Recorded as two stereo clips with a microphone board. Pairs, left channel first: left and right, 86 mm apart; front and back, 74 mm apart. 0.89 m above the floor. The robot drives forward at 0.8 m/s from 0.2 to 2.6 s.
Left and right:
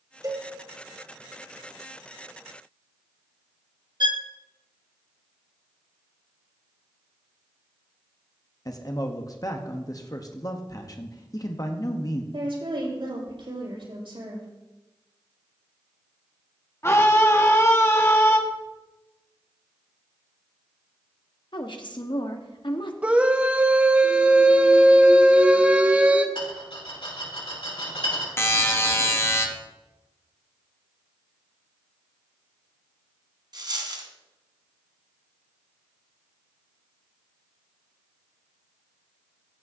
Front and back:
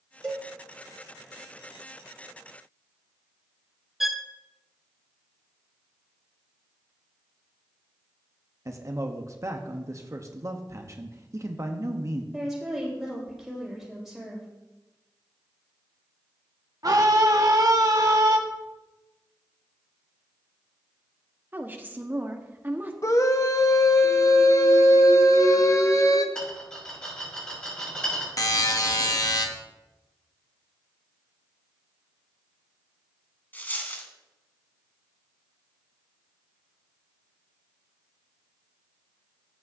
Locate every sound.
0.2 s a cowbell: 70° right, 1.3 m; by 0.5 s 85° right, 1.3 m
4.0 s a violin: 95° right, 0.6 m
8.7 s a man speaking: 135° left, 0.9 m
12.3 s a woman speaking: 95° right, 5.5 m
16.8 s a scream: 150° left, 1.4 m
21.5 s a woman speaking: 115° left, 1.2 m
23.0 s a scream: 20° right, 1.0 m
26.4 s a rattle: 80° left, 5.5 m
28.4 s a buzzer: 30° left, 1.0 m
33.5 s a dropped coin: 65° right, 1.4 m